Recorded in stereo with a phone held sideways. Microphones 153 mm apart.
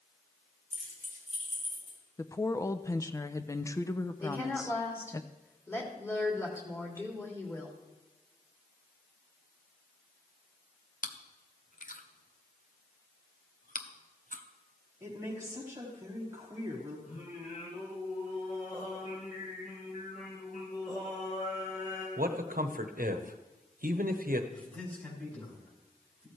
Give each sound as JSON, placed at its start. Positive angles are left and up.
{"t": 0.7, "sound": "keys jangling", "side_deg": 50, "distance_m": 3.0}
{"t": 2.2, "sound": "a woman speaking", "side_deg": 20, "distance_m": 0.6}
{"t": 4.2, "sound": "a woman speaking", "side_deg": 15, "distance_m": 2.5}
{"t": 11.0, "sound": "chewing", "side_deg": 60, "distance_m": 0.9}
{"t": 15.0, "sound": "a woman speaking", "side_deg": -20, "distance_m": 4.0}
{"t": 17.1, "sound": "singing", "side_deg": 55, "distance_m": 5.0}
{"t": 22.2, "sound": "a man speaking", "side_deg": -65, "distance_m": 1.0}
{"t": 24.5, "sound": "a man speaking", "side_deg": 10, "distance_m": 5.0}